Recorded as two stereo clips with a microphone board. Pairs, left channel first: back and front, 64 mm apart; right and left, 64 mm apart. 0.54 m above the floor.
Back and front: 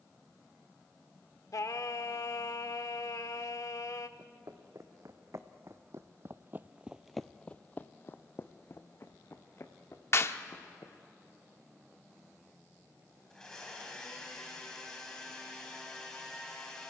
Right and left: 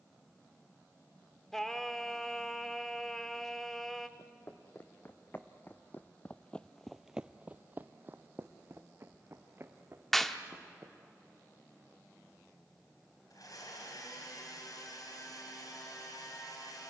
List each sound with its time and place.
1.5 s singing: 175° right, 0.8 m
4.2 s footsteps: 35° right, 2.0 m; by 10.9 s 140° left, 2.5 m
10.1 s a clap: 175° right, 0.8 m
13.3 s a blender: 100° right, 3.5 m